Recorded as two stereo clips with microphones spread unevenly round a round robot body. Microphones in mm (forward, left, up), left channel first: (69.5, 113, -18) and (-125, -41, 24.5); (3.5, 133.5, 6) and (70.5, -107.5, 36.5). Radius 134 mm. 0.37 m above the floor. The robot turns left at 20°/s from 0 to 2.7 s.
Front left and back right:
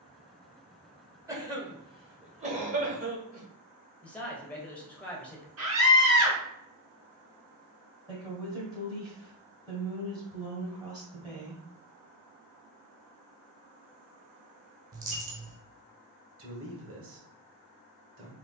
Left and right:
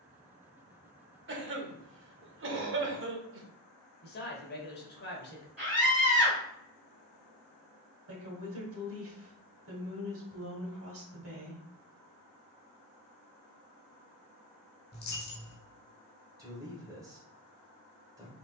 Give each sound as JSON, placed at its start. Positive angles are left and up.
{"t": 1.3, "sound": "a cough", "azimuth_deg": -55, "distance_m": 1.0}
{"t": 4.0, "sound": "a man speaking", "azimuth_deg": 110, "distance_m": 1.3}
{"t": 5.6, "sound": "a scream", "azimuth_deg": -165, "distance_m": 2.5}
{"t": 8.1, "sound": "a woman speaking", "azimuth_deg": -60, "distance_m": 1.7}
{"t": 14.9, "sound": "a dropped coin", "azimuth_deg": 165, "distance_m": 1.5}
{"t": 16.4, "sound": "a man speaking", "azimuth_deg": -155, "distance_m": 1.4}